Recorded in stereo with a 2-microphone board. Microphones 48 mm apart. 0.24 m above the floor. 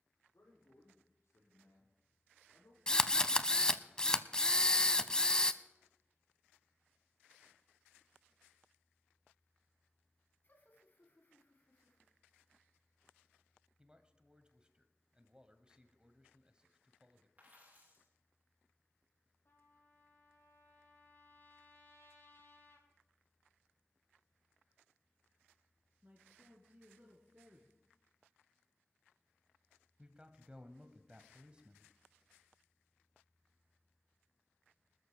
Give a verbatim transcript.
Very good, said the man. I don't He marched towards Worcester, and Waller received orders from Essex to follow him. My poor dear little fairy. We've got to go and look at that policeman.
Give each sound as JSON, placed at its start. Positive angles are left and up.
{"t": 0.3, "sound": "a man speaking", "side_deg": 70, "distance_m": 7.0}
{"t": 2.9, "sound": "a drill", "side_deg": 20, "distance_m": 0.5}
{"t": 10.4, "sound": "laughter", "side_deg": 45, "distance_m": 1.9}
{"t": 13.8, "sound": "a man speaking", "side_deg": -20, "distance_m": 1.1}
{"t": 17.4, "sound": "a dropped coin", "side_deg": -35, "distance_m": 6.5}
{"t": 19.4, "sound": "a trumpet", "side_deg": 55, "distance_m": 2.5}
{"t": 26.0, "sound": "a man speaking", "side_deg": -35, "distance_m": 2.5}
{"t": 30.0, "sound": "a man speaking", "side_deg": -20, "distance_m": 1.0}